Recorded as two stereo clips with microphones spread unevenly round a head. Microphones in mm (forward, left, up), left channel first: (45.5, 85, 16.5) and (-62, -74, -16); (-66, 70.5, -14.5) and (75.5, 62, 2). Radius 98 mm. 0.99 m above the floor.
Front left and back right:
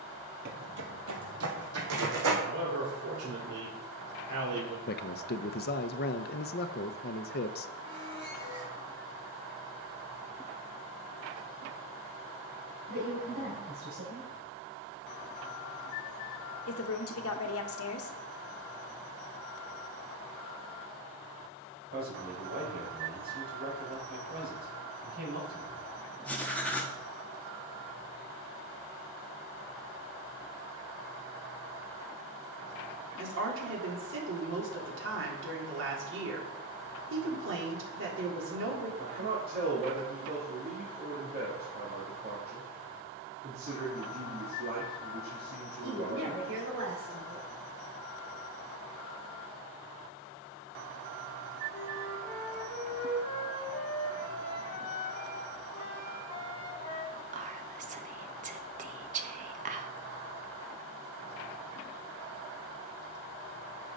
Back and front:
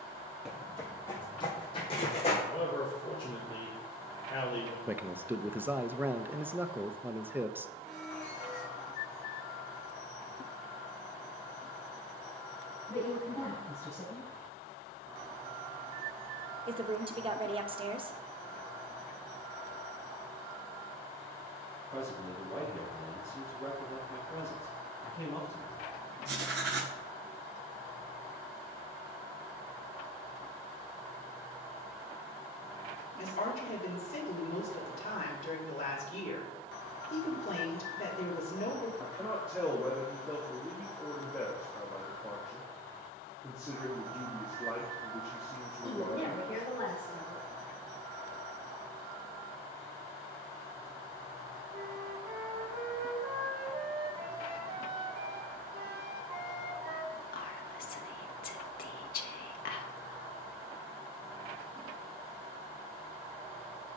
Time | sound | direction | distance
0.5 | footsteps | 85° right | 1.7 m
2.5 | a man speaking | 115° right | 2.5 m
4.9 | a man speaking | 75° left | 0.6 m
7.8 | a squeak | 55° right | 5.5 m
12.9 | a woman speaking | 80° right | 5 m
16.7 | a woman speaking | 50° left | 1.3 m
21.9 | a man speaking | 80° right | 4.5 m
26.2 | writing | 30° right | 1.1 m
33.2 | a woman speaking | 135° right | 3 m
39.0 | a man speaking | 90° right | 2.5 m
45.8 | a woman speaking | 105° right | 5 m
51.7 | a flute | 5° left | 3 m
57.1 | whispering | 170° right | 1.3 m